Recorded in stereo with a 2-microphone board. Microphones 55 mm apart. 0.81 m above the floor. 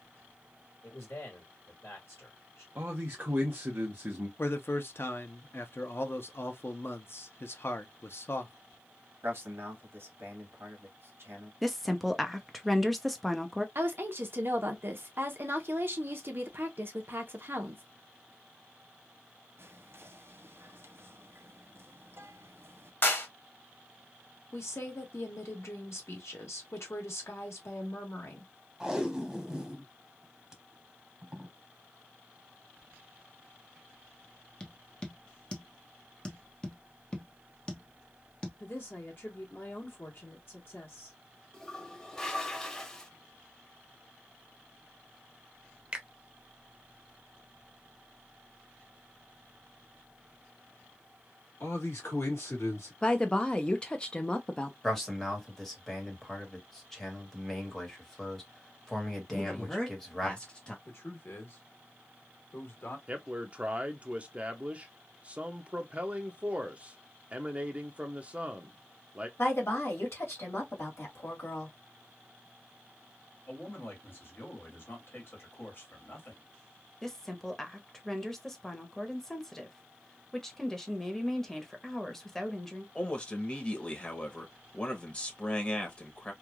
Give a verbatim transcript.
It was then that Baxter... All these coincidences... For the first time, after all those awful months, his heart was soft. Across the mouth of this abandoned part of its channel. This simple act renders the spinal cord... I was anxious to know about this, as inoculation used to be the practice with packs of hounds. We say that the emitted dream speeches, which were disguised by a murmuring, to this I attribute my own fortunate success. All these coincidences. By the by, you touched him up about... Across the mouth of this abandoned part of its channel, the main glacier flows, forming a dam which heard? gives rise to... The truth is, those dots... Kepler tried to establish some propelling force emanating from the sun, like... By the by, you touched him up about that poor girl. A woman like Missus Gilroy does not take such a course for nothing. This simple act renders the spinal cord insensitive, which condition may be maintained for hours without injury. Almost immediately, however, one of them sprang aft and crept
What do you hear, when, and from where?
0.8 s a man speaking: 50° left (ahead or behind), 1.7 m
2.8 s a man speaking: 45° right (ahead or behind), 0.8 m
4.4 s a man speaking: 55° left (ahead or behind), 0.6 m
9.2 s a man speaking: 55° right (ahead or behind), 1.3 m
11.6 s a woman speaking: centre (ahead or behind), 0.5 m
13.8 s a woman speaking: 45° right (ahead or behind), 0.8 m
19.6 s whispering: 55° right (ahead or behind), 0.6 m
23.0 s a clap: 45° left (ahead or behind), 1.3 m
24.5 s a woman speaking: 65° left (ahead or behind), 1.2 m
28.8 s tape being pulled: 10° right (ahead or behind), 0.9 m
34.6 s tapping: 15° left (ahead or behind), 0.8 m
38.6 s a woman speaking: 45° left (ahead or behind), 1.3 m
41.5 s a toilet flushing: 10° left (ahead or behind), 0.6 m
45.9 s a finger snap: 20° right (ahead or behind), 0.7 m
51.6 s a man speaking: 60° left (ahead or behind), 1.5 m
53.0 s a woman speaking: 20° left (ahead or behind), 0.5 m
54.8 s a man speaking: 5° left (ahead or behind), 1.3 m
59.3 s a man speaking: 15° left (ahead or behind), 0.8 m
60.9 s a man speaking: 55° left (ahead or behind), 1.3 m
63.1 s a man speaking: 25° right (ahead or behind), 0.6 m
69.4 s a woman speaking: 55° left (ahead or behind), 1.8 m
73.5 s a man speaking: 50° left (ahead or behind), 1.6 m
77.0 s a woman speaking: 10° left (ahead or behind), 0.8 m
83.0 s a man speaking: 25° left (ahead or behind), 0.9 m